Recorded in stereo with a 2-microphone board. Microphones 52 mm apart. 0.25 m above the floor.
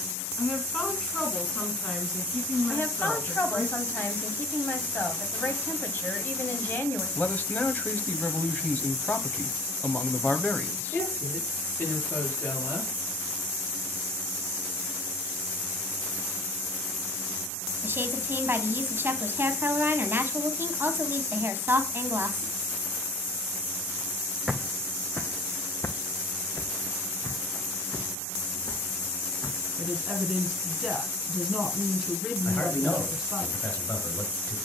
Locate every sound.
0.4 s a woman speaking: 10° left (ahead or behind), 2.5 m
2.7 s a woman speaking: 40° left (ahead or behind), 1.7 m
7.2 s a man speaking: 30° left (ahead or behind), 1.0 m
10.9 s a woman speaking: 50° left (ahead or behind), 5 m
17.8 s a woman speaking: 45° right (ahead or behind), 1.3 m
24.5 s footsteps: 10° right (ahead or behind), 0.6 m; by 29.6 s 85° left, 3 m
29.8 s a woman speaking: 5° right (ahead or behind), 2.0 m
32.5 s a man speaking: 35° left (ahead or behind), 5 m